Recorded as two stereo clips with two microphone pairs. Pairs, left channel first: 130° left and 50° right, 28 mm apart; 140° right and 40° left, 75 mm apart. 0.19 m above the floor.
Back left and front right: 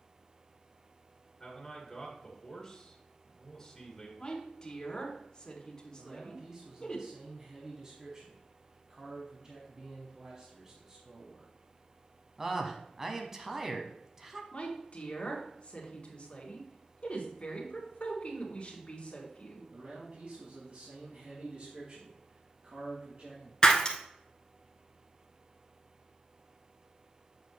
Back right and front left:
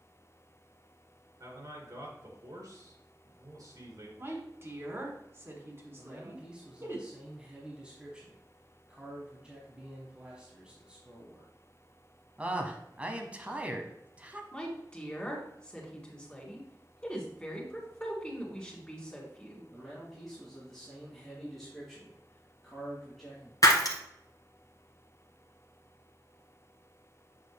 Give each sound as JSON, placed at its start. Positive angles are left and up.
{"t": 1.4, "sound": "a man speaking", "azimuth_deg": 55, "distance_m": 2.5}
{"t": 4.2, "sound": "a woman speaking", "azimuth_deg": 80, "distance_m": 1.9}
{"t": 6.0, "sound": "a man speaking", "azimuth_deg": -20, "distance_m": 1.4}
{"t": 12.4, "sound": "a man speaking", "azimuth_deg": -5, "distance_m": 1.0}
{"t": 14.5, "sound": "a woman speaking", "azimuth_deg": 155, "distance_m": 1.9}
{"t": 19.7, "sound": "a man speaking", "azimuth_deg": -50, "distance_m": 2.5}
{"t": 23.6, "sound": "breaking glass", "azimuth_deg": -165, "distance_m": 1.2}